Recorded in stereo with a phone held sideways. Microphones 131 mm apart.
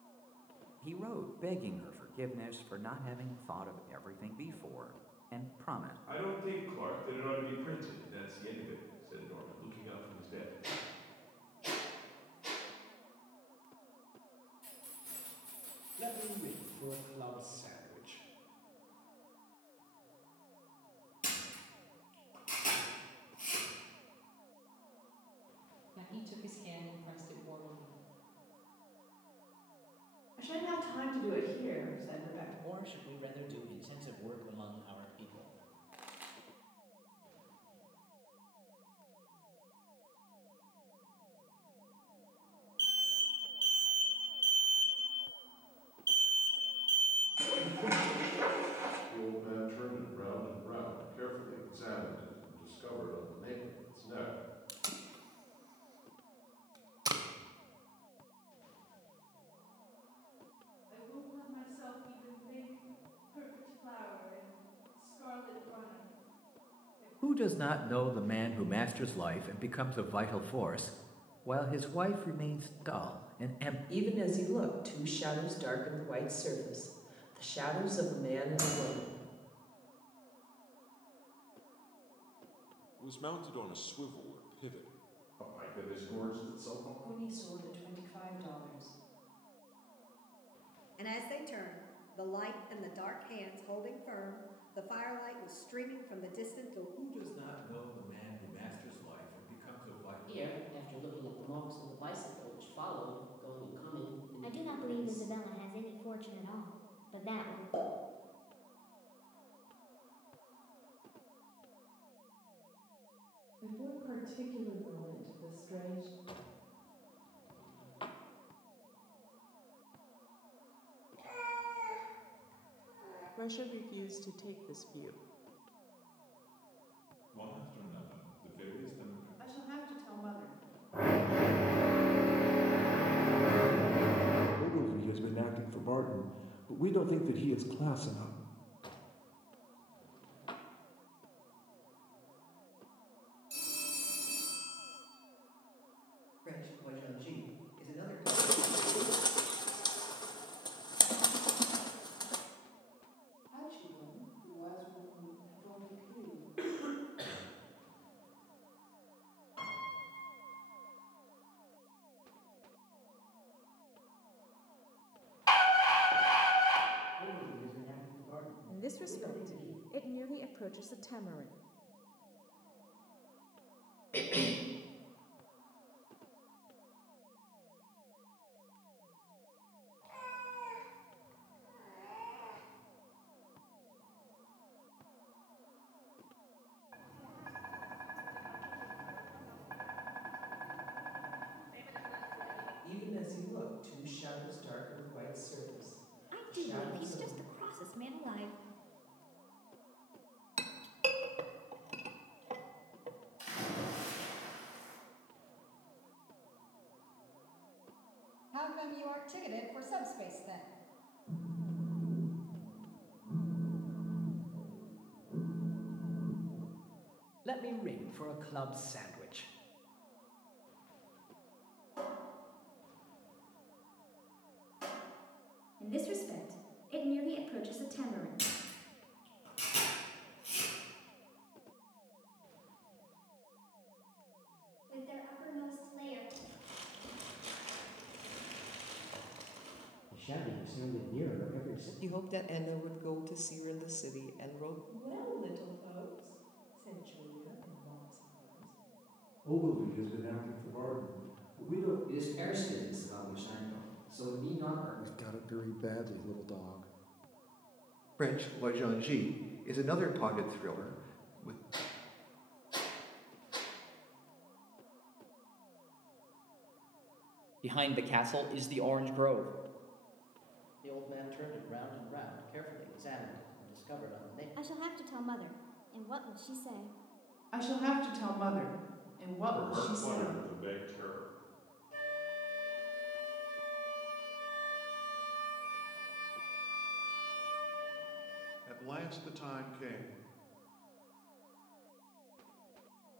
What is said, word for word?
He wrote begging her forgiveness for not having thought of everything before, and promised. I don't think, Clark, that it ought to be printed. That's the end of it, said Norman, looking up from his desk. Let me ring for a club sandwich. Now he took his hand and pressed it warmly. I shouldn't have time to do it here, said Rebecca. Or should we rather do intensive work among our people? The old man turned it round and round, carefully examined it, and discovered on the nape of its neck Who does not know the man who masters life and becomes a vital force, while his wife remains dull and empty? Even as he looked, two shadows darkened the white surface, the shadows of the man and the woman. It was mounted on a swivel or pivot. A pipe that is gorgeous itself on. Pony sold at twenty-five dollars. And as they turned, the light and the dark hands holding firm, the firelight was streaming from the distant door. Who does not know the man who masters life and becomes a vital? Here, after looking at the marks of the bicycle which followed, going and coming. I do not believe Isabella has any fortune at all, but that one. Before a particular moment, the strange. Russia refused to take this view. One after another, the various Democrats. I shall have to tell Mother. Ogilvy has been acting for Barton, but we don't think that he is class enough. French Pojanji is another. In this respect, it nearly approaches a tamarind. Even as he looked, two shadows darkened the white surface. I do believe he's just the crossest man alive. How come you aren't ticketed for subspace then? Let me ring for a club sandwich. In this respect, it nearly approaches a tamarind. With their uppermost layer. The shouting is sounded nearer every second. He hoped that Anna would go to see her in the city and wrote, "Well, little folks," said Julia in Bob's arms. Ogilvy has been acting for Barton, but we don't. It is Erskine's Augushino. So it need not hurt. We've got it very badly, little dog. French La Jangie is another pocket thriller with. Behind the castle is the orange grove. The old man turned it round and round, carefully examined it, and discovered on the nape. I shall have to tell Mother. And what will she say? I shall have to tell Mother. And what will she say? The big terror. At last the time came.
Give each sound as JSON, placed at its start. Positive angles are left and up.
{"t": 0.8, "sound": "a man speaking", "side_deg": -15, "distance_m": 0.5}
{"t": 6.1, "sound": "a man speaking", "side_deg": -25, "distance_m": 3.5}
{"t": 10.6, "sound": "a whoosh", "side_deg": 5, "distance_m": 4.5}
{"t": 14.6, "sound": "keys jangling", "side_deg": 0, "distance_m": 3.5}
{"t": 16.0, "sound": "a man speaking", "side_deg": -65, "distance_m": 1.2}
{"t": 21.2, "sound": "a camera shutter", "side_deg": 75, "distance_m": 4.5}
{"t": 25.9, "sound": "a woman speaking", "side_deg": -45, "distance_m": 1.6}
{"t": 30.4, "sound": "a woman speaking", "side_deg": 25, "distance_m": 4.0}
{"t": 32.6, "sound": "a man speaking", "side_deg": -40, "distance_m": 1.3}
{"t": 35.9, "sound": "a pop", "side_deg": -10, "distance_m": 1.2}
{"t": 42.8, "sound": "an alarm", "side_deg": -25, "distance_m": 1.0}
{"t": 47.4, "sound": "dishes clattering", "side_deg": -20, "distance_m": 1.2}
{"t": 49.1, "sound": "a man speaking", "side_deg": 15, "distance_m": 4.0}
{"t": 54.7, "sound": "tape being pulled", "side_deg": -25, "distance_m": 0.7}
{"t": 60.9, "sound": "a woman speaking", "side_deg": 20, "distance_m": 3.0}
{"t": 67.2, "sound": "a man speaking", "side_deg": 10, "distance_m": 0.5}
{"t": 73.9, "sound": "a woman speaking", "side_deg": 5, "distance_m": 1.8}
{"t": 78.6, "sound": "a microwave", "side_deg": -25, "distance_m": 2.5}
{"t": 83.0, "sound": "a man speaking", "side_deg": 40, "distance_m": 0.6}
{"t": 85.4, "sound": "a man speaking", "side_deg": 15, "distance_m": 1.8}
{"t": 87.0, "sound": "a woman speaking", "side_deg": 20, "distance_m": 2.5}
{"t": 91.0, "sound": "a woman speaking", "side_deg": 85, "distance_m": 0.9}
{"t": 97.0, "sound": "a man speaking", "side_deg": 70, "distance_m": 1.9}
{"t": 100.3, "sound": "a woman speaking", "side_deg": 75, "distance_m": 3.0}
{"t": 104.4, "sound": "a woman speaking", "side_deg": 45, "distance_m": 1.4}
{"t": 107.7, "sound": "a pop", "side_deg": 60, "distance_m": 3.0}
{"t": 113.6, "sound": "a woman speaking", "side_deg": -30, "distance_m": 1.9}
{"t": 116.3, "sound": "a drawer", "side_deg": 35, "distance_m": 0.6}
{"t": 121.1, "sound": "a cat meowing", "side_deg": 75, "distance_m": 4.0}
{"t": 123.4, "sound": "a woman speaking", "side_deg": 25, "distance_m": 0.6}
{"t": 127.3, "sound": "a man speaking", "side_deg": 85, "distance_m": 2.0}
{"t": 129.4, "sound": "a woman speaking", "side_deg": 15, "distance_m": 2.5}
{"t": 130.9, "sound": "a drill", "side_deg": 10, "distance_m": 5.0}
{"t": 134.6, "sound": "a man speaking", "side_deg": 45, "distance_m": 0.8}
{"t": 138.8, "sound": "a drawer", "side_deg": 35, "distance_m": 0.6}
{"t": 143.5, "sound": "a phone ringing", "side_deg": -55, "distance_m": 3.5}
{"t": 146.4, "sound": "a man speaking", "side_deg": 85, "distance_m": 2.5}
{"t": 148.3, "sound": "a bird", "side_deg": 30, "distance_m": 0.6}
{"t": 153.5, "sound": "a woman speaking", "side_deg": 85, "distance_m": 2.5}
{"t": 156.6, "sound": "a cough", "side_deg": -10, "distance_m": 4.5}
{"t": 159.6, "sound": "a piano", "side_deg": 40, "distance_m": 3.0}
{"t": 165.5, "sound": "a scream", "side_deg": 25, "distance_m": 2.5}
{"t": 167.2, "sound": "a man speaking", "side_deg": 10, "distance_m": 4.5}
{"t": 168.7, "sound": "a woman speaking", "side_deg": 25, "distance_m": 0.5}
{"t": 174.1, "sound": "a cough", "side_deg": 15, "distance_m": 1.2}
{"t": 180.0, "sound": "a cat meowing", "side_deg": 10, "distance_m": 2.0}
{"t": 186.9, "sound": "tapping", "side_deg": -25, "distance_m": 0.9}
{"t": 192.8, "sound": "a woman speaking", "side_deg": 80, "distance_m": 4.5}
{"t": 196.3, "sound": "a woman speaking", "side_deg": -65, "distance_m": 0.8}
{"t": 200.6, "sound": "a clink", "side_deg": -55, "distance_m": 0.6}
{"t": 203.4, "sound": "a splash", "side_deg": 65, "distance_m": 4.0}
{"t": 208.5, "sound": "a woman speaking", "side_deg": -40, "distance_m": 1.3}
{"t": 211.3, "sound": "a phone buzzing", "side_deg": -5, "distance_m": 1.1}
{"t": 217.4, "sound": "a man speaking", "side_deg": 5, "distance_m": 1.0}
{"t": 222.0, "sound": "a cupboard door", "side_deg": 5, "distance_m": 5.0}
{"t": 225.8, "sound": "a woman speaking", "side_deg": 5, "distance_m": 2.5}
{"t": 228.4, "sound": "a camera shutter", "side_deg": 45, "distance_m": 4.5}
{"t": 234.9, "sound": "a woman speaking", "side_deg": 70, "distance_m": 4.5}
{"t": 236.3, "sound": "crumpling", "side_deg": -50, "distance_m": 1.5}
{"t": 240.1, "sound": "a man speaking", "side_deg": 55, "distance_m": 1.1}
{"t": 242.0, "sound": "a woman speaking", "side_deg": 55, "distance_m": 0.7}
{"t": 244.9, "sound": "a woman speaking", "side_deg": -60, "distance_m": 2.5}
{"t": 249.4, "sound": "a man speaking", "side_deg": 80, "distance_m": 4.5}
{"t": 252.1, "sound": "a man speaking", "side_deg": -55, "distance_m": 4.0}
{"t": 255.0, "sound": "a man speaking", "side_deg": 25, "distance_m": 0.6}
{"t": 258.2, "sound": "a man speaking", "side_deg": 10, "distance_m": 1.0}
{"t": 261.7, "sound": "a whoosh", "side_deg": 35, "distance_m": 1.1}
{"t": 267.6, "sound": "a man speaking", "side_deg": -55, "distance_m": 0.5}
{"t": 270.8, "sound": "a man speaking", "side_deg": 65, "distance_m": 1.6}
{"t": 274.6, "sound": "a woman speaking", "side_deg": -40, "distance_m": 0.7}
{"t": 277.5, "sound": "a woman speaking", "side_deg": -5, "distance_m": 2.0}
{"t": 279.5, "sound": "a man speaking", "side_deg": 55, "distance_m": 3.0}
{"t": 281.9, "sound": "a flute", "side_deg": 65, "distance_m": 0.9}
{"t": 288.7, "sound": "a man speaking", "side_deg": 0, "distance_m": 1.2}